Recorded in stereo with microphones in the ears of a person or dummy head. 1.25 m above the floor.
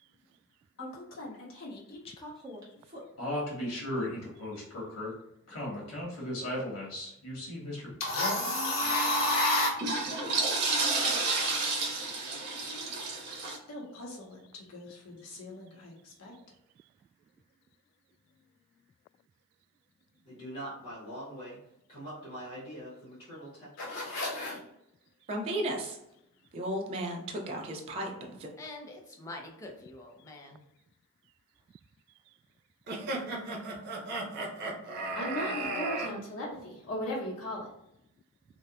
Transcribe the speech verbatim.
Uncle Clem and Henny each caught hold of a foot. Ah, to be sure, interposed Kirk. Come, account for this idleness. You see, Mister It'll puzzle it to go through the ceiling, I expect. They do not, by a long way, come up to my idea of the maternal temple. Rumpinus! The old man took out his pipe and filled. And it's mighty good for you, old man. I'm not in authority on telepathy, or whatever you call it.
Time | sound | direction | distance
0.8 | a woman speaking | 70° left (ahead or behind) | 1.4 m
3.2 | a man speaking | 80° left | 1.1 m
8.0 | a blender | 70° left (ahead or behind) | 0.9 m
9.8 | a toilet flushing | 55° right (ahead or behind) | 0.9 m
13.7 | a woman speaking | 75° left (ahead or behind) | 0.9 m
20.2 | a man speaking | 30° left (ahead or behind) | 1.0 m
23.8 | a zipper | 75° left (ahead or behind) | 1.0 m
25.3 | a woman speaking | 35° right (ahead or behind) | 0.7 m
28.6 | a woman speaking | 15° left (ahead or behind) | 0.5 m
32.9 | laughter | 55° right (ahead or behind) | 0.8 m
35.1 | a woman speaking | 60° left (ahead or behind) | 0.9 m